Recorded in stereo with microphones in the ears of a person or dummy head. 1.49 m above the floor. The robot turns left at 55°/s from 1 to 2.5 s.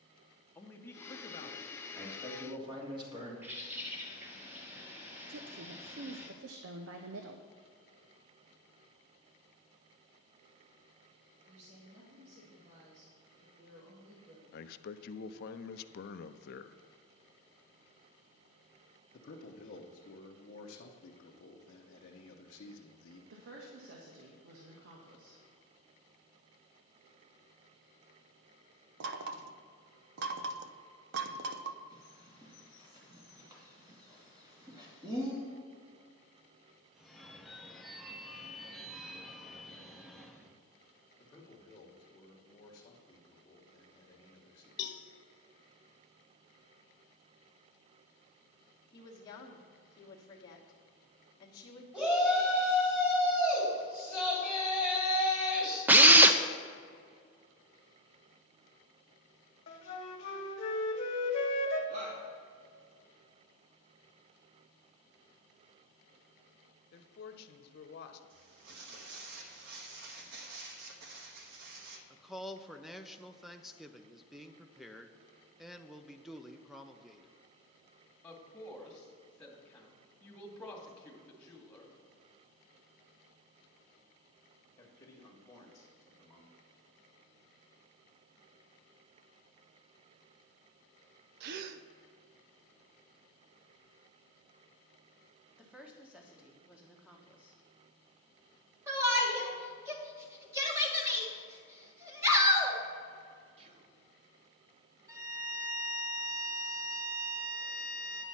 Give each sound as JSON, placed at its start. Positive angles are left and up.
{"t": 0.6, "sound": "a man speaking", "azimuth_deg": 165, "distance_m": 0.7}
{"t": 1.9, "sound": "a man speaking", "azimuth_deg": 0, "distance_m": 2.5}
{"t": 3.4, "sound": "a bird", "side_deg": -10, "distance_m": 1.9}
{"t": 5.3, "sound": "a woman speaking", "side_deg": -80, "distance_m": 0.7}
{"t": 11.5, "sound": "a woman speaking", "side_deg": -45, "distance_m": 2.5}
{"t": 14.5, "sound": "a man speaking", "side_deg": 50, "distance_m": 0.6}
{"t": 19.1, "sound": "a man speaking", "side_deg": 50, "distance_m": 0.9}
{"t": 23.3, "sound": "a woman speaking", "side_deg": -80, "distance_m": 1.4}
{"t": 29.0, "sound": "knocking", "side_deg": -65, "distance_m": 0.7}
{"t": 31.9, "sound": "a bird", "side_deg": -20, "distance_m": 2.5}
{"t": 36.9, "sound": "a phone ringing", "side_deg": 0, "distance_m": 0.6}
{"t": 41.2, "sound": "a man speaking", "side_deg": 20, "distance_m": 1.5}
{"t": 44.8, "sound": "a cowbell", "side_deg": 30, "distance_m": 1.3}
{"t": 48.9, "sound": "a woman speaking", "side_deg": 30, "distance_m": 1.4}
{"t": 51.9, "sound": "a shout", "side_deg": -5, "distance_m": 3.0}
{"t": 55.9, "sound": "a drill", "side_deg": -10, "distance_m": 0.6}
{"t": 59.7, "sound": "a flute", "side_deg": 45, "distance_m": 1.7}
{"t": 61.9, "sound": "a shout", "side_deg": -50, "distance_m": 2.0}
{"t": 66.9, "sound": "a woman speaking", "side_deg": 60, "distance_m": 1.0}
{"t": 68.3, "sound": "crumpling", "side_deg": -60, "distance_m": 1.2}
{"t": 72.1, "sound": "a man speaking", "side_deg": 0, "distance_m": 0.6}
{"t": 78.2, "sound": "a woman speaking", "side_deg": 5, "distance_m": 2.5}
{"t": 84.8, "sound": "a man speaking", "side_deg": 20, "distance_m": 1.6}
{"t": 91.4, "sound": "a gasp", "side_deg": -60, "distance_m": 0.5}
{"t": 95.6, "sound": "a woman speaking", "side_deg": -5, "distance_m": 1.4}
{"t": 98.9, "sound": "a shout", "side_deg": -15, "distance_m": 2.0}
{"t": 103.6, "sound": "whispering", "side_deg": -35, "distance_m": 0.8}
{"t": 105.1, "sound": "a violin", "side_deg": -15, "distance_m": 1.1}